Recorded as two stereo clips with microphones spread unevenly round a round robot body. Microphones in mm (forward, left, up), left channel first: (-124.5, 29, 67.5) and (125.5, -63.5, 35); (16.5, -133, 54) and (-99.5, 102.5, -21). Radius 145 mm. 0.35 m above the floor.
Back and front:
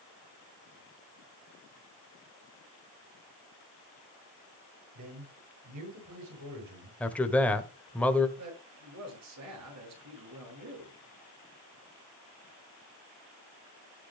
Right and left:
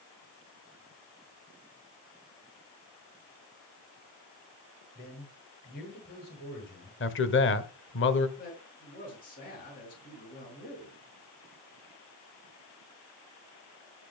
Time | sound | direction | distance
5.0 | a man speaking | straight ahead | 8.5 m
7.0 | a man speaking | 110° right | 1.6 m
8.4 | a man speaking | straight ahead | 7.5 m